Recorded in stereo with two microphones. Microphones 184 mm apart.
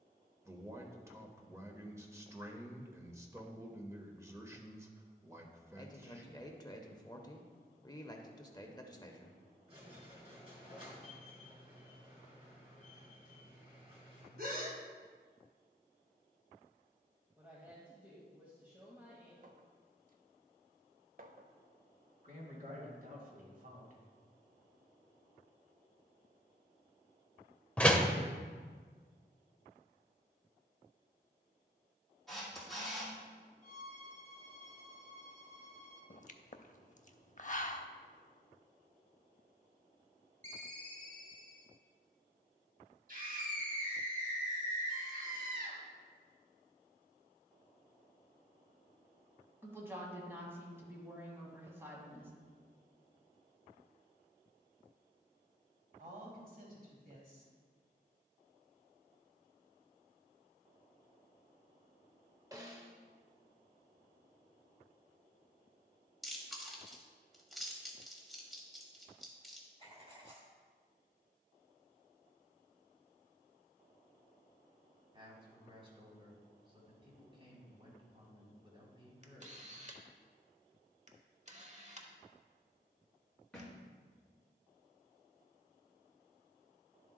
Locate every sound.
0.5 s a man speaking: 15° right (ahead or behind), 1.0 m
5.8 s a man speaking: 20° left (ahead or behind), 0.8 m
9.7 s a squeak: 30° right (ahead or behind), 3 m
14.4 s a gasp: 60° right (ahead or behind), 1.3 m
17.4 s a woman speaking: 10° right (ahead or behind), 1.6 m
19.4 s a clink: 50° right (ahead or behind), 0.6 m
22.2 s a man speaking: 50° right (ahead or behind), 2.5 m
27.8 s a door slam: 5° left (ahead or behind), 0.7 m
32.3 s a camera shutter: centre (ahead or behind), 3 m
33.6 s a violin: 40° left (ahead or behind), 3 m
36.1 s a pop: 45° left (ahead or behind), 0.5 m
40.4 s a ringtone: 45° right (ahead or behind), 1.3 m
43.1 s a scream: 55° right (ahead or behind), 1.9 m
49.6 s a woman speaking: 15° right (ahead or behind), 2.5 m
56.0 s a woman speaking: 50° right (ahead or behind), 2 m
62.5 s a snare drum: 20° right (ahead or behind), 1.1 m
66.2 s chewing: centre (ahead or behind), 1.9 m
69.8 s writing: 30° right (ahead or behind), 2.0 m
75.1 s a man speaking: 30° right (ahead or behind), 3 m
79.2 s a camera shutter: 40° right (ahead or behind), 0.9 m
83.5 s a thud: 5° left (ahead or behind), 3 m